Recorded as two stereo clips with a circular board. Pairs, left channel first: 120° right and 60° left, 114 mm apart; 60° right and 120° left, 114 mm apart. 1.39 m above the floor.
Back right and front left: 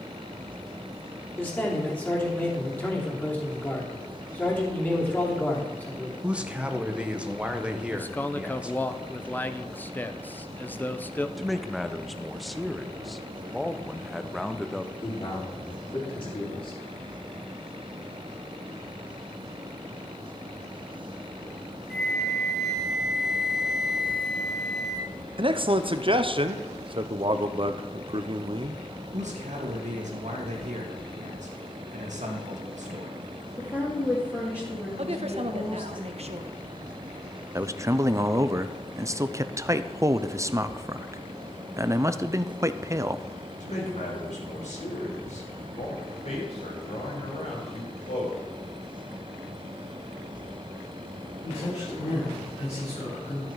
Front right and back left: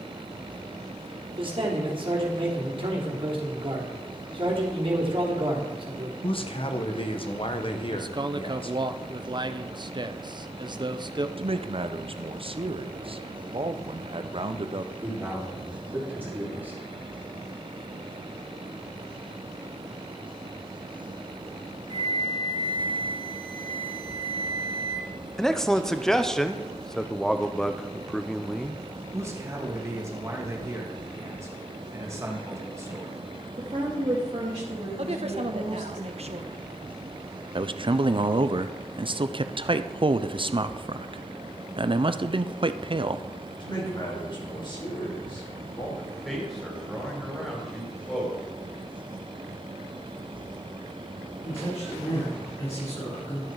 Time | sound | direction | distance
1.4 | a man speaking | 165° left | 3 m
6.2 | a man speaking | 20° right | 1.1 m
7.9 | a man speaking | 165° left | 0.7 m
11.4 | a man speaking | 150° left | 0.7 m
15.0 | a man speaking | 165° right | 4 m
21.9 | a flute | 30° right | 1.1 m
25.4 | a man speaking | 25° left | 0.7 m
29.1 | a man speaking | 55° left | 2.5 m
33.6 | a woman speaking | 170° left | 2.5 m
35.0 | a woman speaking | 90° left | 1.1 m
37.5 | a man speaking | 115° left | 0.5 m
43.6 | a man speaking | 110° right | 4.5 m
46.0 | a man speaking | 150° right | 4.5 m
51.4 | a man speaking | 95° right | 5.5 m